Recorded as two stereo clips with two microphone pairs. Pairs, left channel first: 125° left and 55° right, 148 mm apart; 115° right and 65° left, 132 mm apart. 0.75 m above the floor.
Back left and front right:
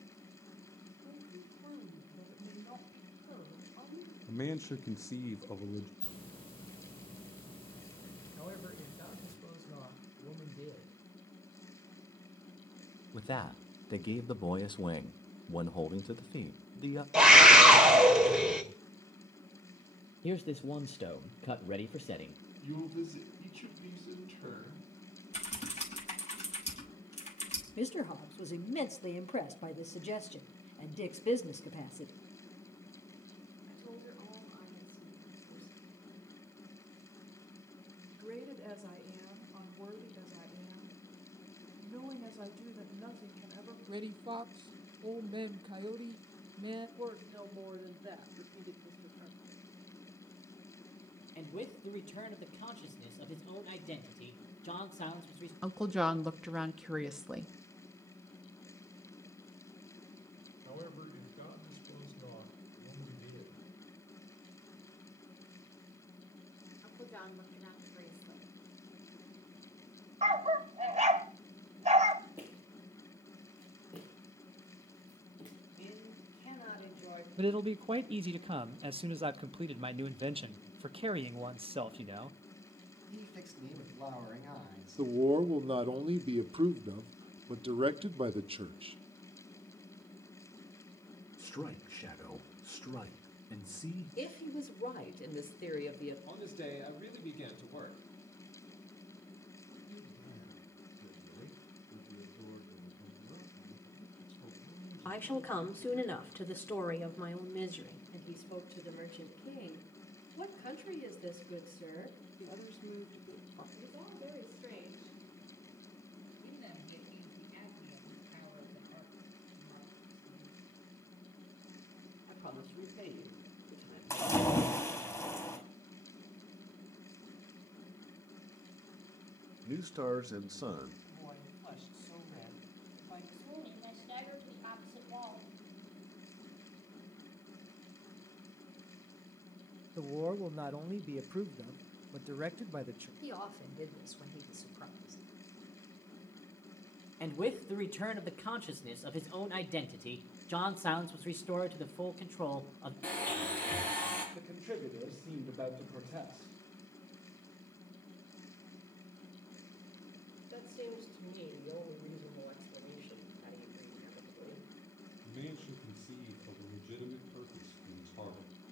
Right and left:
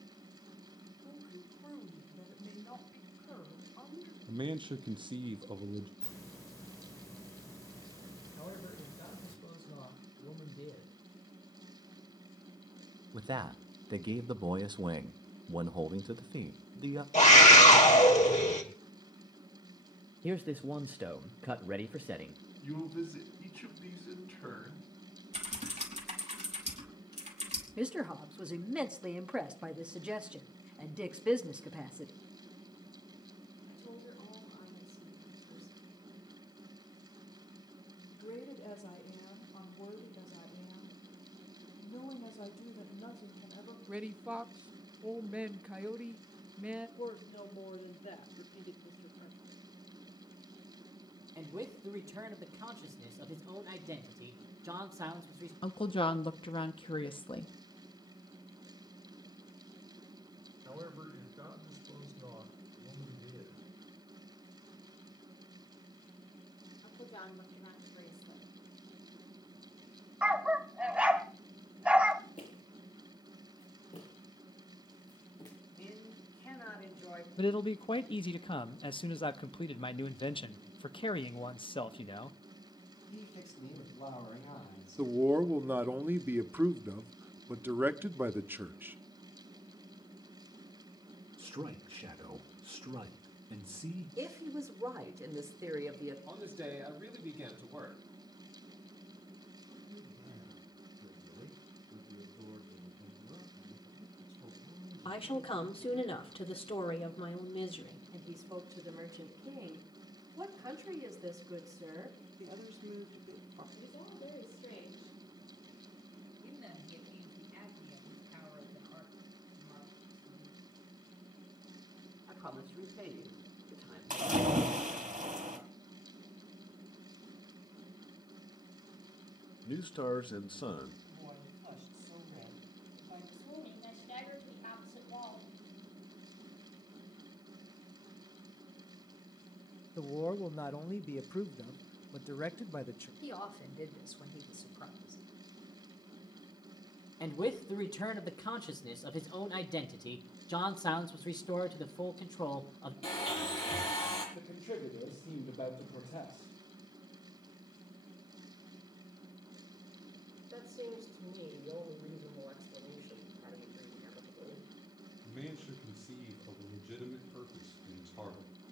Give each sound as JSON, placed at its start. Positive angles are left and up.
{"t": 1.0, "sound": "a woman speaking", "azimuth_deg": 175, "distance_m": 3.0}
{"t": 4.3, "sound": "a man speaking", "azimuth_deg": 75, "distance_m": 0.5}
{"t": 6.0, "sound": "a hiss", "azimuth_deg": 180, "distance_m": 2.5}
{"t": 8.4, "sound": "a man speaking", "azimuth_deg": -165, "distance_m": 2.5}
{"t": 13.1, "sound": "a man speaking", "azimuth_deg": 95, "distance_m": 0.6}
{"t": 17.1, "sound": "a scream", "azimuth_deg": -140, "distance_m": 3.5}
{"t": 20.2, "sound": "a man speaking", "azimuth_deg": 140, "distance_m": 0.5}
{"t": 22.6, "sound": "a man speaking", "azimuth_deg": 170, "distance_m": 5.5}
{"t": 25.3, "sound": "typing on a keyboard", "azimuth_deg": 90, "distance_m": 3.5}
{"t": 27.8, "sound": "a woman speaking", "azimuth_deg": 145, "distance_m": 1.3}
{"t": 33.7, "sound": "a woman speaking", "azimuth_deg": -155, "distance_m": 8.0}
{"t": 38.1, "sound": "a woman speaking", "azimuth_deg": -140, "distance_m": 3.5}
{"t": 43.9, "sound": "a woman speaking", "azimuth_deg": -15, "distance_m": 0.6}
{"t": 47.0, "sound": "a woman speaking", "azimuth_deg": -110, "distance_m": 1.8}
{"t": 51.4, "sound": "a man speaking", "azimuth_deg": 125, "distance_m": 1.7}
{"t": 55.6, "sound": "a woman speaking", "azimuth_deg": -135, "distance_m": 0.8}
{"t": 60.6, "sound": "a man speaking", "azimuth_deg": 130, "distance_m": 9.0}
{"t": 66.8, "sound": "a woman speaking", "azimuth_deg": -155, "distance_m": 3.0}
{"t": 70.2, "sound": "a dog barking", "azimuth_deg": -20, "distance_m": 1.0}
{"t": 72.4, "sound": "footsteps", "azimuth_deg": -130, "distance_m": 5.0}
{"t": 75.7, "sound": "a man speaking", "azimuth_deg": 175, "distance_m": 6.5}
{"t": 77.4, "sound": "a man speaking", "azimuth_deg": -85, "distance_m": 0.7}
{"t": 83.1, "sound": "a man speaking", "azimuth_deg": -145, "distance_m": 5.0}
{"t": 85.0, "sound": "a man speaking", "azimuth_deg": -10, "distance_m": 0.8}
{"t": 91.4, "sound": "a man speaking", "azimuth_deg": 65, "distance_m": 1.4}
{"t": 94.2, "sound": "a woman speaking", "azimuth_deg": 130, "distance_m": 2.5}
{"t": 96.3, "sound": "a man speaking", "azimuth_deg": 140, "distance_m": 5.0}
{"t": 99.7, "sound": "a man speaking", "azimuth_deg": 115, "distance_m": 3.0}
{"t": 105.0, "sound": "a woman speaking", "azimuth_deg": -155, "distance_m": 2.0}
{"t": 108.1, "sound": "a woman speaking", "azimuth_deg": 130, "distance_m": 5.5}
{"t": 112.4, "sound": "a woman speaking", "azimuth_deg": 95, "distance_m": 1.5}
{"t": 113.8, "sound": "a woman speaking", "azimuth_deg": -135, "distance_m": 9.5}
{"t": 116.4, "sound": "a woman speaking", "azimuth_deg": 140, "distance_m": 8.5}
{"t": 122.3, "sound": "a man speaking", "azimuth_deg": 145, "distance_m": 8.0}
{"t": 124.1, "sound": "a splash", "azimuth_deg": 60, "distance_m": 5.0}
{"t": 129.7, "sound": "a man speaking", "azimuth_deg": -105, "distance_m": 1.0}
{"t": 131.0, "sound": "a man speaking", "azimuth_deg": 80, "distance_m": 5.0}
{"t": 133.3, "sound": "a woman speaking", "azimuth_deg": -110, "distance_m": 5.5}
{"t": 140.0, "sound": "a man speaking", "azimuth_deg": -95, "distance_m": 0.6}
{"t": 143.2, "sound": "a woman speaking", "azimuth_deg": -170, "distance_m": 2.5}
{"t": 147.2, "sound": "a man speaking", "azimuth_deg": -160, "distance_m": 1.5}
{"t": 153.0, "sound": "a blender", "azimuth_deg": -155, "distance_m": 7.0}
{"t": 154.3, "sound": "a man speaking", "azimuth_deg": -135, "distance_m": 3.5}
{"t": 160.5, "sound": "a woman speaking", "azimuth_deg": 130, "distance_m": 9.5}
{"t": 165.2, "sound": "a man speaking", "azimuth_deg": 155, "distance_m": 4.0}